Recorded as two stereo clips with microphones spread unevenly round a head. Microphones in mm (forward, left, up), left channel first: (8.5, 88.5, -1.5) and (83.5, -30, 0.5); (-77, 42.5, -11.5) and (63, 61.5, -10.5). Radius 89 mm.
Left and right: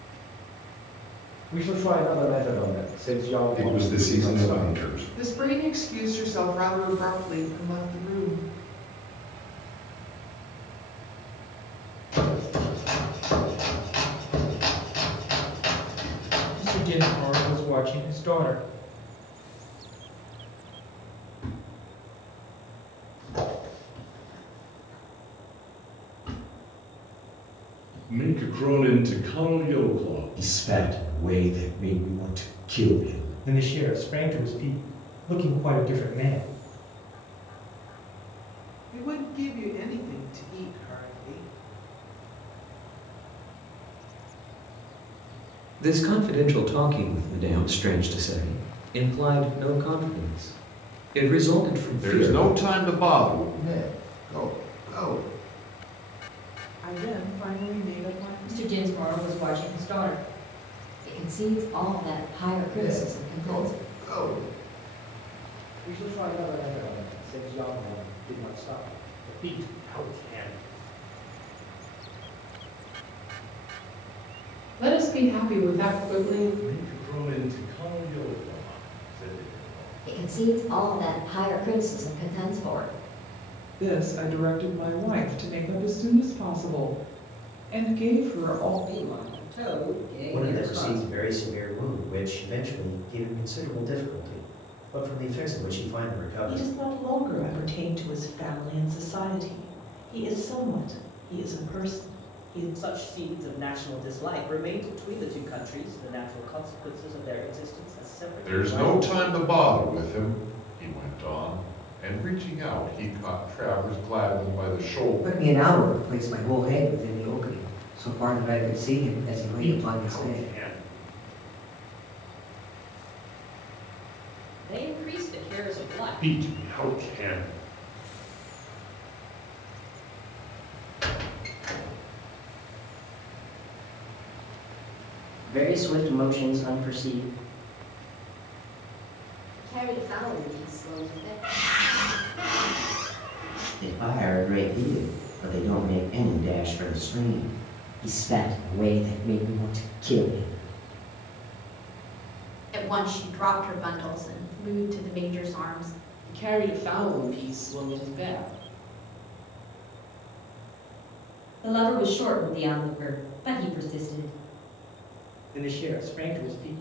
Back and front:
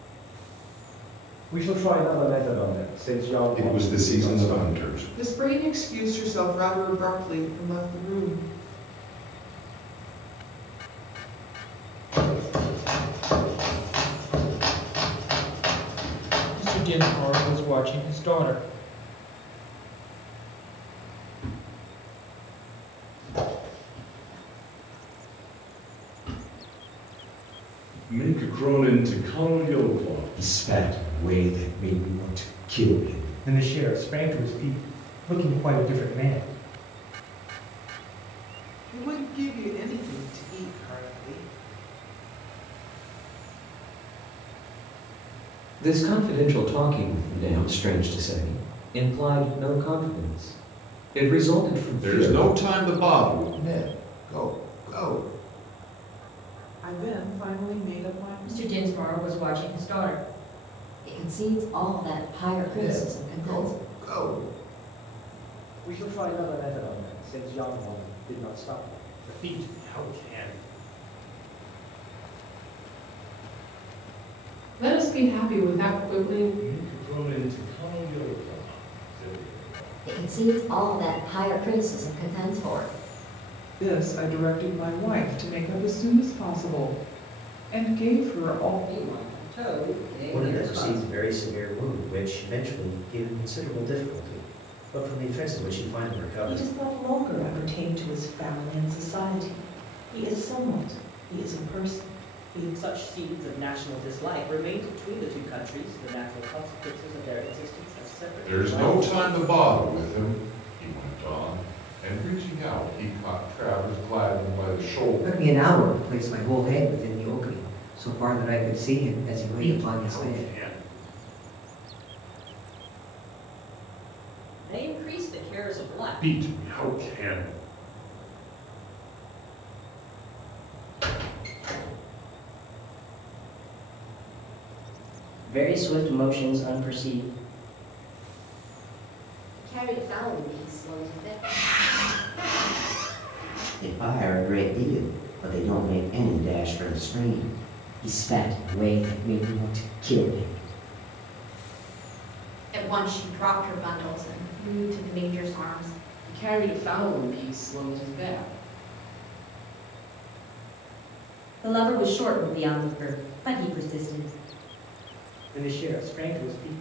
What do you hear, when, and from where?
1.5 s a man speaking: 80° left, 1.3 m; by 4.5 s 30° right, 1.6 m
3.5 s a man speaking: 15° left, 1.5 m
5.2 s a woman speaking: 20° left, 1.8 m
12.1 s chopping: 110° left, 0.7 m
16.6 s a woman speaking: 145° left, 0.5 m
21.4 s a thud: 5° left, 2.0 m
28.1 s a man speaking: 60° right, 0.5 m
30.4 s a man speaking: 30° right, 1.9 m
33.5 s a man speaking: 80° left, 1.3 m
38.9 s a woman speaking: 115° left, 0.5 m
45.8 s a man speaking: 65° right, 0.5 m
52.0 s a man speaking: 45° left, 0.6 m
53.6 s a man speaking: 160° left, 0.5 m
56.8 s a woman speaking: 65° left, 0.7 m
58.4 s a woman speaking: 25° right, 1.1 m
61.0 s a woman speaking: 40° right, 1.4 m
62.7 s a man speaking: 55° left, 1.2 m
65.8 s a man speaking: 110° right, 0.6 m
69.4 s a man speaking: 10° left, 1.2 m
74.8 s a woman speaking: 20° right, 1.2 m
76.6 s a man speaking: 10° left, 1.8 m
80.0 s a woman speaking: 95° left, 1.2 m
83.8 s a woman speaking: 110° right, 0.5 m
88.8 s a man speaking: 35° right, 1.9 m
90.3 s a man speaking: 5° left, 1.6 m
96.5 s a woman speaking: 60° left, 1.2 m
102.8 s a man speaking: 55° left, 1.3 m
108.5 s a man speaking: 35° left, 1.4 m
115.2 s a man speaking: 10° right, 1.9 m
119.6 s a man speaking: 35° left, 1.0 m
124.6 s a man speaking: 20° right, 0.6 m
126.2 s a man speaking: 20° right, 0.7 m
131.0 s a squeak: 30° left, 1.5 m
135.5 s a man speaking: 5° left, 2.0 m
139.6 s a woman speaking: straight ahead, 1.7 m
141.4 s a cupboard door: 135° right, 1.4 m
143.8 s a man speaking: 50° right, 1.2 m
148.0 s a man speaking: 45° right, 1.4 m
152.7 s a woman speaking: 35° left, 1.4 m
156.2 s a woman speaking: 25° right, 0.7 m
161.6 s a woman speaking: 80° left, 1.3 m
165.5 s a man speaking: 35° right, 1.4 m